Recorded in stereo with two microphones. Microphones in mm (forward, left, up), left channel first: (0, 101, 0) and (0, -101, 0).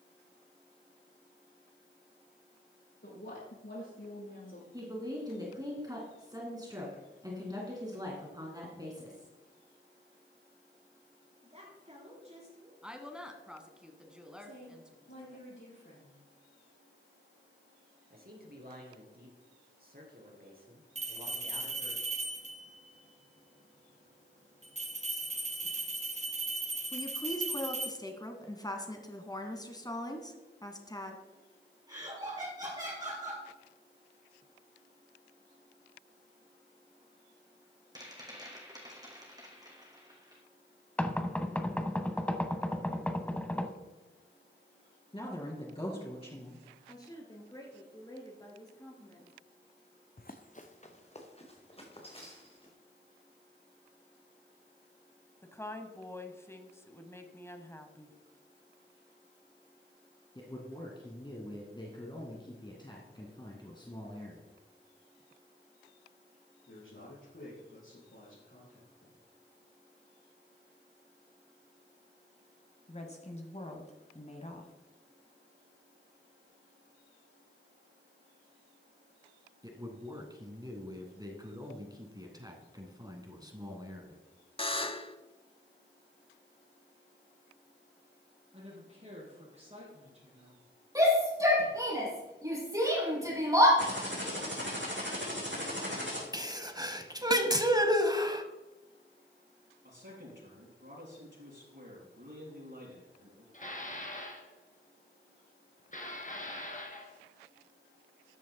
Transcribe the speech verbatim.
But what? What if the old man's old? He believed in the clean-cut, sudden stroke, and conducted his life upon that basis. That fellow just... I will not prosecute the jeweler. Say, my very dear friend. I seem to be lying in a deep, circular basin along the outer earth. Will you please coil up the stake rope and fasten it to the horn, Mister Stallings? Asked Tad. Now they're in the ghost road channel. I should have been greatly elated by these compliments. The kind boy thinks it would make me unhappy. It would work, he knew, if they could only keep the attack confined to a small area. There's not a twig that supplies a contact point. The Redskins whirled and made off. It would work, he knew, if they could only keep the attack confined to a small area. I never cared for excitement, you know. Mister Penis, you seem to be lost. A second turn brought us into a square, brilliantly lighted.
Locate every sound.
3.0 s a woman speaking: 65° left (ahead or behind), 6.5 m; by 4.6 s 70° left (ahead or behind), 7.5 m
4.7 s a woman speaking: 20° right (ahead or behind), 2.5 m
11.4 s a woman speaking: 30° right (ahead or behind), 4 m
12.8 s a woman speaking: 5° right (ahead or behind), 1.5 m
14.4 s a woman speaking: 75° left (ahead or behind), 6.5 m
18.1 s a man speaking: 50° right (ahead or behind), 3.5 m
20.9 s a bell: 35° right (ahead or behind), 0.9 m
26.9 s a woman speaking: 20° left (ahead or behind), 1.6 m
31.9 s laughter: 20° right (ahead or behind), 4.5 m
38.0 s a rattle: 20° right (ahead or behind), 2.5 m
41.0 s knocking: 5° left (ahead or behind), 0.9 m
45.1 s a woman speaking: 30° left (ahead or behind), 3 m
46.9 s a woman speaking: 20° left (ahead or behind), 3 m
50.2 s running footsteps: 50° left (ahead or behind), 0.9 m; by 52.7 s 25° left (ahead or behind), 5 m
55.4 s a woman speaking: 10° left (ahead or behind), 1.0 m
60.4 s a man speaking: 20° left (ahead or behind), 1.7 m
66.7 s a man speaking: 75° left (ahead or behind), 5.5 m
72.9 s a woman speaking: 35° left (ahead or behind), 1.1 m
79.6 s a man speaking: 20° right (ahead or behind), 2.0 m
84.6 s a buzzer: 30° left (ahead or behind), 0.8 m
88.5 s a woman speaking: 35° right (ahead or behind), 6 m
91.0 s a shout: 15° right (ahead or behind), 6.5 m
93.8 s typing on a keyboard: 65° right (ahead or behind), 4 m
96.3 s a sneeze: 20° right (ahead or behind), 1.0 m
99.8 s a man speaking: 60° right (ahead or behind), 5 m
103.5 s dishes clattering: 40° left (ahead or behind), 1.9 m